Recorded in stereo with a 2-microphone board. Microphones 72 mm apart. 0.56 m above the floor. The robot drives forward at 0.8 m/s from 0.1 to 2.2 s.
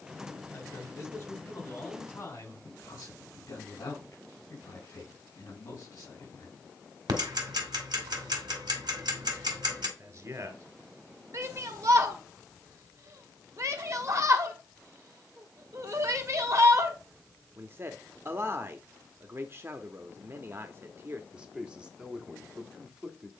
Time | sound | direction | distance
0.5 | a man speaking | 50° left (ahead or behind) | 4 m
2.6 | a man speaking | 45° left (ahead or behind) | 4 m
7.1 | ticking | 85° right | 1.9 m
10.0 | a man speaking | 45° right (ahead or behind) | 2.0 m
11.3 | a shout | 45° right (ahead or behind) | 1.4 m
17.6 | a man speaking | 35° right (ahead or behind) | 0.7 m
21.3 | a man speaking | 15° right (ahead or behind) | 1.4 m